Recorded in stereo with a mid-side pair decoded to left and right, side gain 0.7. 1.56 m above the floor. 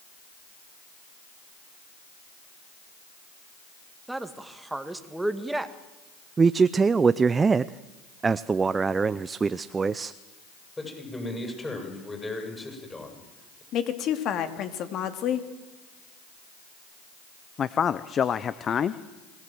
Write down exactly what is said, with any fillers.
That is the hardest word yet. Reach your tail with your head, asked the water adder in her sweetest voice. Such ignominious terms were there insisted on. Make it two five, Prince of Maudsley. My father, shall I have time?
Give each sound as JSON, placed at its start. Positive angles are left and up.
{"t": 4.1, "sound": "a woman speaking", "azimuth_deg": -5, "distance_m": 1.9}
{"t": 6.4, "sound": "a man speaking", "azimuth_deg": -20, "distance_m": 0.6}
{"t": 10.8, "sound": "a man speaking", "azimuth_deg": 15, "distance_m": 8.0}
{"t": 13.7, "sound": "a woman speaking", "azimuth_deg": 50, "distance_m": 3.0}
{"t": 17.6, "sound": "a man speaking", "azimuth_deg": 35, "distance_m": 0.9}